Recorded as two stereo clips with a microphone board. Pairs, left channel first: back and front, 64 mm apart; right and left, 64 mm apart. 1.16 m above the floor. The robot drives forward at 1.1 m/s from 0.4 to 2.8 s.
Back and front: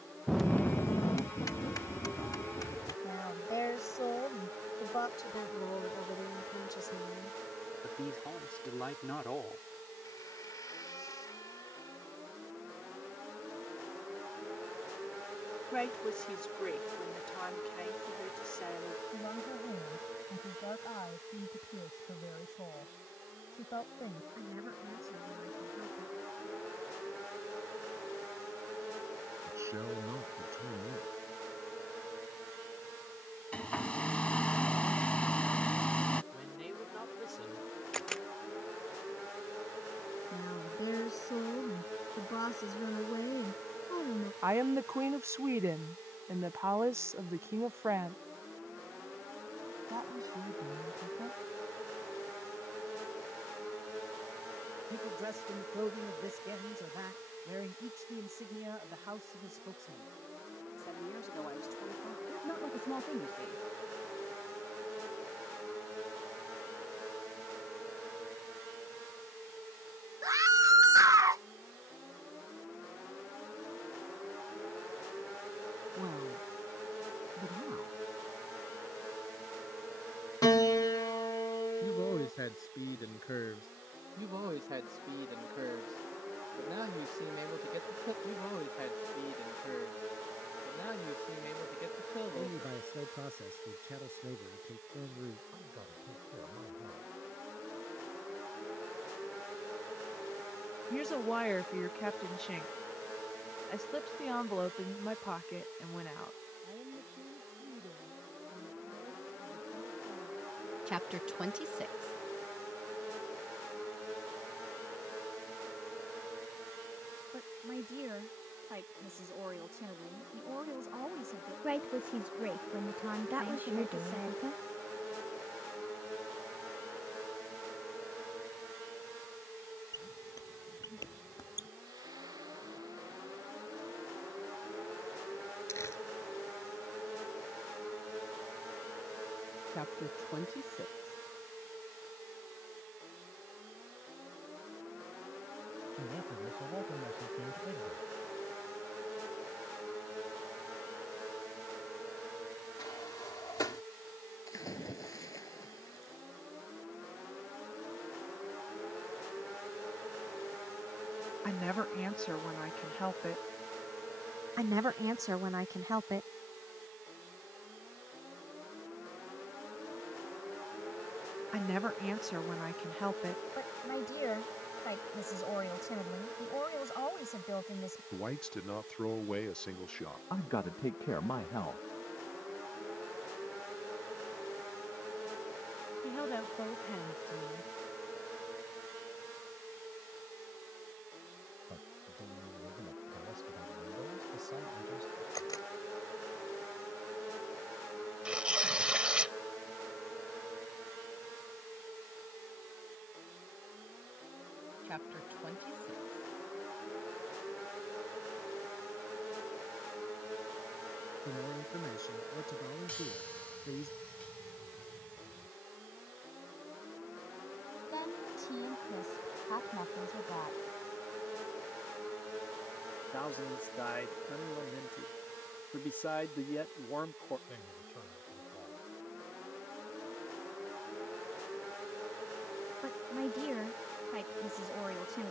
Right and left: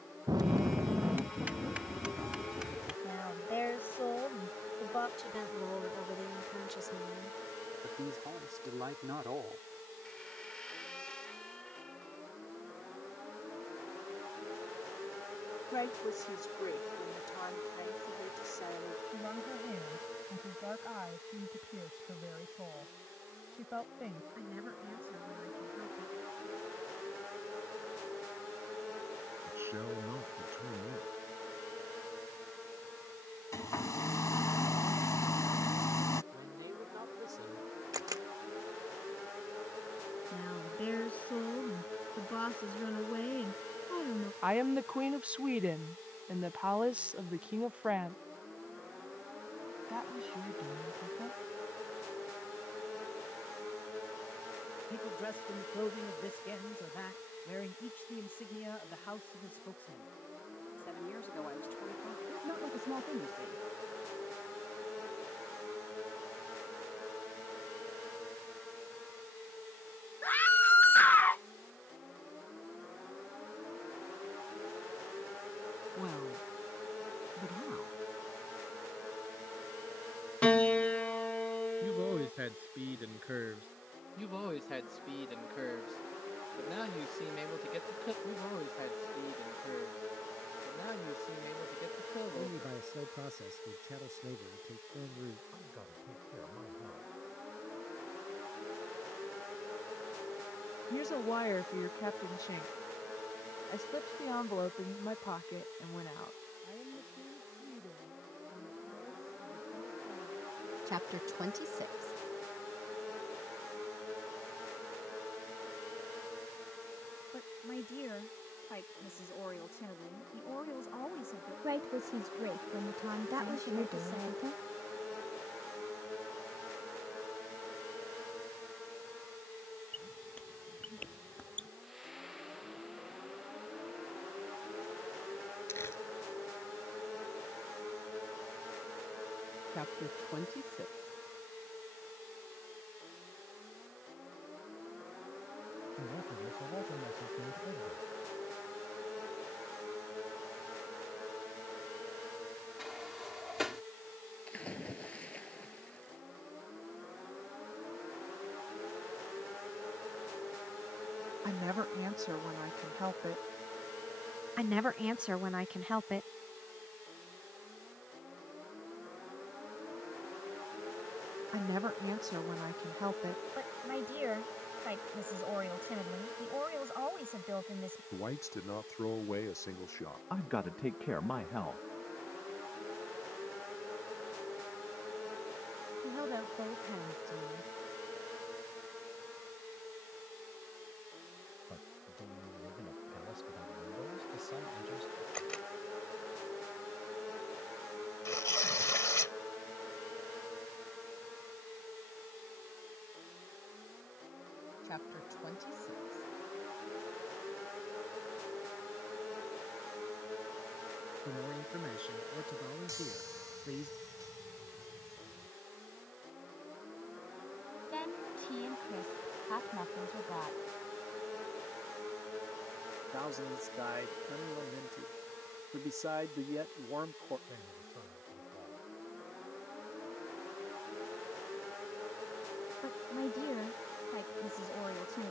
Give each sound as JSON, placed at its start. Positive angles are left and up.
{"t": 0.3, "sound": "a bell", "azimuth_deg": 95}
{"t": 3.0, "sound": "a woman speaking", "azimuth_deg": -145}
{"t": 5.2, "sound": "a woman speaking", "azimuth_deg": -175}
{"t": 7.8, "sound": "a man speaking", "azimuth_deg": 110}
{"t": 10.0, "sound": "a squeak", "azimuth_deg": -165}
{"t": 15.7, "sound": "a woman speaking", "azimuth_deg": -105}
{"t": 19.1, "sound": "a woman speaking", "azimuth_deg": 170}
{"t": 24.4, "sound": "a woman speaking", "azimuth_deg": 35}
{"t": 29.5, "sound": "a man speaking", "azimuth_deg": 40}
{"t": 33.5, "sound": "a hair dryer", "azimuth_deg": -110}
{"t": 36.3, "sound": "a man speaking", "azimuth_deg": 85}
{"t": 37.9, "sound": "a camera shutter", "azimuth_deg": 100}
{"t": 40.3, "sound": "a woman speaking", "azimuth_deg": -155}
{"t": 44.4, "sound": "a woman speaking", "azimuth_deg": 25}
{"t": 49.9, "sound": "a woman speaking", "azimuth_deg": 10}
{"t": 54.9, "sound": "a man speaking", "azimuth_deg": -30}
{"t": 60.8, "sound": "a woman speaking", "azimuth_deg": -150}
{"t": 62.3, "sound": "a woman speaking", "azimuth_deg": 120}
{"t": 70.2, "sound": "a scream", "azimuth_deg": -30}
{"t": 76.0, "sound": "a woman speaking", "azimuth_deg": 5}
{"t": 80.4, "sound": "a piano", "azimuth_deg": -160}
{"t": 81.8, "sound": "a man speaking", "azimuth_deg": 155}
{"t": 84.2, "sound": "a man speaking", "azimuth_deg": -5}
{"t": 88.2, "sound": "a man speaking", "azimuth_deg": -120}
{"t": 92.3, "sound": "a man speaking", "azimuth_deg": 55}
{"t": 95.5, "sound": "a man speaking", "azimuth_deg": 15}
{"t": 100.9, "sound": "a woman speaking", "azimuth_deg": -100}
{"t": 106.6, "sound": "a woman speaking", "azimuth_deg": -5}
{"t": 110.9, "sound": "a woman speaking", "azimuth_deg": 75}
{"t": 117.3, "sound": "a woman speaking", "azimuth_deg": -40}
{"t": 121.6, "sound": "a woman speaking", "azimuth_deg": 70}
{"t": 123.3, "sound": "a woman speaking", "azimuth_deg": 60}
{"t": 129.9, "sound": "a squeak", "azimuth_deg": -160}
{"t": 131.8, "sound": "frying", "azimuth_deg": 5}
{"t": 135.7, "sound": "crumpling", "azimuth_deg": -135}
{"t": 139.7, "sound": "a woman speaking", "azimuth_deg": -145}
{"t": 145.9, "sound": "a man speaking", "azimuth_deg": -65}
{"t": 152.8, "sound": "a sliding door", "azimuth_deg": 175}
{"t": 154.5, "sound": "a splash", "azimuth_deg": -160}
{"t": 161.4, "sound": "a woman speaking", "azimuth_deg": 105}
{"t": 164.6, "sound": "a woman speaking", "azimuth_deg": 20}
{"t": 171.5, "sound": "a woman speaking", "azimuth_deg": 85}
{"t": 173.6, "sound": "a woman speaking", "azimuth_deg": 145}
{"t": 178.1, "sound": "a man speaking", "azimuth_deg": -105}
{"t": 180.3, "sound": "a man speaking", "azimuth_deg": -165}
{"t": 186.0, "sound": "a woman speaking", "azimuth_deg": 125}
{"t": 191.7, "sound": "a man speaking", "azimuth_deg": 5}
{"t": 195.3, "sound": "a camera shutter", "azimuth_deg": -165}
{"t": 198.2, "sound": "tearing paper", "azimuth_deg": -70}
{"t": 204.8, "sound": "a woman speaking", "azimuth_deg": -60}
{"t": 211.2, "sound": "a man speaking", "azimuth_deg": 165}
{"t": 212.9, "sound": "a chime", "azimuth_deg": 110}
{"t": 217.9, "sound": "a woman speaking", "azimuth_deg": -160}
{"t": 223.1, "sound": "a man speaking", "azimuth_deg": 120}
{"t": 227.5, "sound": "a man speaking", "azimuth_deg": 110}
{"t": 232.8, "sound": "a woman speaking", "azimuth_deg": -80}